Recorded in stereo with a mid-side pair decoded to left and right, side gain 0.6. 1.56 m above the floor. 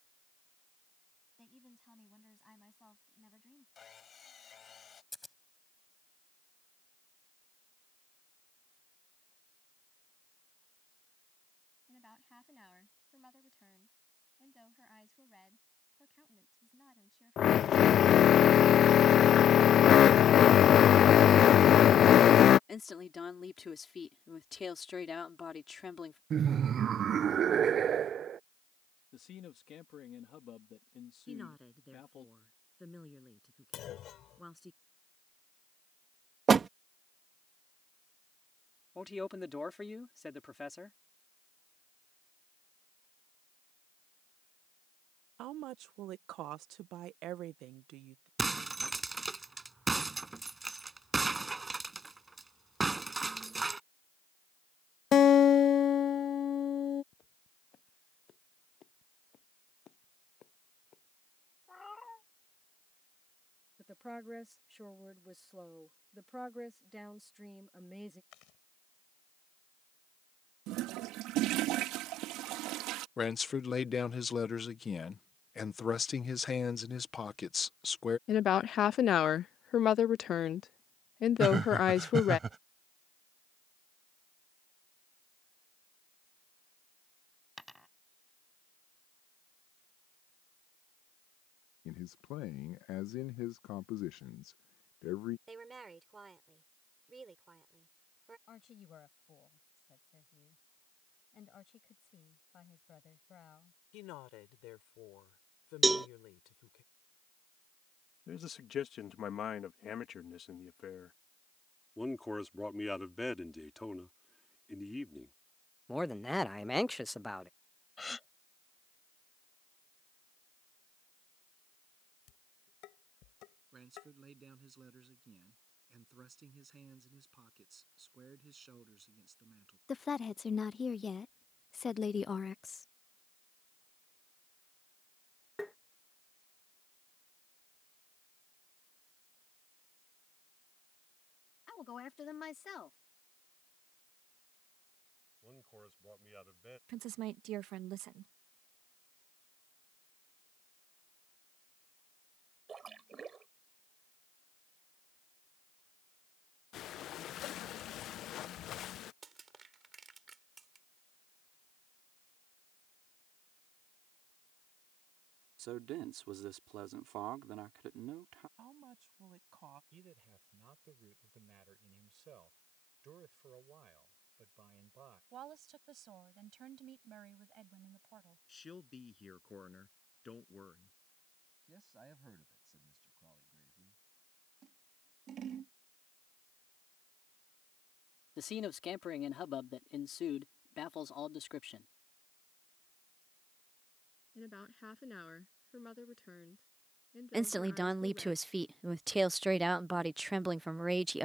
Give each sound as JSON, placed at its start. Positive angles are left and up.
{"t": 1.4, "sound": "a woman speaking", "azimuth_deg": 5}
{"t": 3.8, "sound": "sawing", "azimuth_deg": 35}
{"t": 5.1, "sound": "scissors", "azimuth_deg": 5}
{"t": 11.9, "sound": "a woman speaking", "azimuth_deg": 5}
{"t": 17.4, "sound": "a drill", "azimuth_deg": 45}
{"t": 22.7, "sound": "a woman speaking", "azimuth_deg": 30}
{"t": 26.3, "sound": "laughter", "azimuth_deg": -45}
{"t": 29.1, "sound": "a man speaking", "azimuth_deg": 50}
{"t": 31.3, "sound": "a woman speaking", "azimuth_deg": 10}
{"t": 33.7, "sound": "a clunk", "azimuth_deg": 55}
{"t": 36.5, "sound": "a door slam", "azimuth_deg": -30}
{"t": 39.0, "sound": "a man speaking", "azimuth_deg": 15}
{"t": 45.4, "sound": "a woman speaking", "azimuth_deg": -60}
{"t": 48.4, "sound": "breaking glass", "azimuth_deg": -20}
{"t": 55.1, "sound": "a guitar", "azimuth_deg": 45}
{"t": 57.1, "sound": "footsteps", "azimuth_deg": 45}
{"t": 61.7, "sound": "a cat meowing", "azimuth_deg": 15}
{"t": 63.8, "sound": "a woman speaking", "azimuth_deg": -5}
{"t": 68.3, "sound": "chewing", "azimuth_deg": 65}
{"t": 70.7, "sound": "a toilet flushing", "azimuth_deg": -70}
{"t": 73.2, "sound": "a man speaking", "azimuth_deg": 30}
{"t": 78.3, "sound": "a woman speaking", "azimuth_deg": 45}
{"t": 81.4, "sound": "laughter", "azimuth_deg": -25}
{"t": 87.6, "sound": "a dropped coin", "azimuth_deg": 0}
{"t": 91.8, "sound": "a man speaking", "azimuth_deg": 70}
{"t": 95.5, "sound": "a woman speaking", "azimuth_deg": -25}
{"t": 98.5, "sound": "a woman speaking", "azimuth_deg": 45}
{"t": 103.9, "sound": "a woman speaking", "azimuth_deg": 70}
{"t": 105.8, "sound": "a cowbell", "azimuth_deg": -15}
{"t": 108.3, "sound": "a man speaking", "azimuth_deg": 45}
{"t": 112.0, "sound": "a man speaking", "azimuth_deg": 5}
{"t": 115.9, "sound": "a man speaking", "azimuth_deg": 5}
{"t": 118.0, "sound": "a gasp", "azimuth_deg": 20}
{"t": 122.3, "sound": "dishes clattering", "azimuth_deg": 70}
{"t": 123.7, "sound": "a man speaking", "azimuth_deg": -30}
{"t": 129.9, "sound": "a woman speaking", "azimuth_deg": 25}
{"t": 135.6, "sound": "tapping", "azimuth_deg": 5}
{"t": 141.7, "sound": "a woman speaking", "azimuth_deg": 40}
{"t": 145.4, "sound": "a man speaking", "azimuth_deg": -5}
{"t": 146.9, "sound": "a woman speaking", "azimuth_deg": -65}
{"t": 152.7, "sound": "a splash", "azimuth_deg": -35}
{"t": 156.7, "sound": "breathing", "azimuth_deg": 55}
{"t": 159.2, "sound": "crushing", "azimuth_deg": -30}
{"t": 165.6, "sound": "a man speaking", "azimuth_deg": -65}
{"t": 168.6, "sound": "a woman speaking", "azimuth_deg": -55}
{"t": 169.9, "sound": "a man speaking", "azimuth_deg": -50}
{"t": 175.3, "sound": "a woman speaking", "azimuth_deg": -55}
{"t": 178.5, "sound": "a man speaking", "azimuth_deg": 25}
{"t": 181.7, "sound": "a man speaking", "azimuth_deg": -25}
{"t": 184.6, "sound": "scissors", "azimuth_deg": -45}
{"t": 188.4, "sound": "a man speaking", "azimuth_deg": 50}
{"t": 194.3, "sound": "a woman speaking", "azimuth_deg": 15}
{"t": 197.3, "sound": "a woman speaking", "azimuth_deg": -10}